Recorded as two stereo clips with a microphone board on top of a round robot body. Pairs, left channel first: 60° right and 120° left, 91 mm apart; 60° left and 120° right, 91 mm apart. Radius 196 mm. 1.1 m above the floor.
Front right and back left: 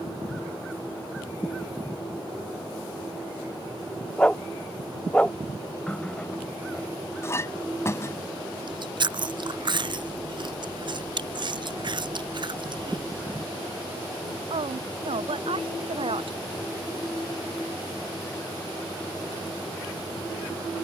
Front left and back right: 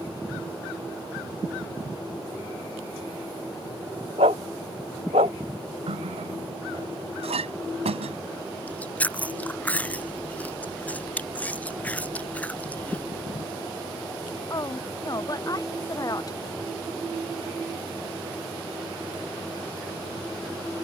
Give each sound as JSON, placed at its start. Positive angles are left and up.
{"t": 4.2, "sound": "a dog barking", "azimuth_deg": -140}
{"t": 5.9, "sound": "a running tap", "azimuth_deg": -140}
{"t": 7.2, "sound": "a clink", "azimuth_deg": -120}
{"t": 8.7, "sound": "chewing", "azimuth_deg": 130}
{"t": 14.5, "sound": "a woman speaking", "azimuth_deg": 110}